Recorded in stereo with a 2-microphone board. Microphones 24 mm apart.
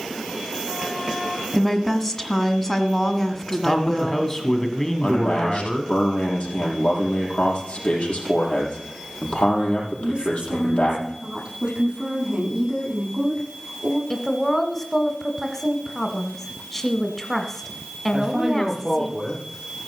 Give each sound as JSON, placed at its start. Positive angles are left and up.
{"t": 1.5, "sound": "a woman speaking", "side_deg": 20, "distance_m": 1.7}
{"t": 3.5, "sound": "a man speaking", "side_deg": 25, "distance_m": 1.8}
{"t": 5.0, "sound": "a man speaking", "side_deg": 75, "distance_m": 5.5}
{"t": 10.0, "sound": "a woman speaking", "side_deg": -45, "distance_m": 9.5}
{"t": 14.1, "sound": "a woman speaking", "side_deg": 20, "distance_m": 1.2}
{"t": 18.1, "sound": "a man speaking", "side_deg": -20, "distance_m": 6.5}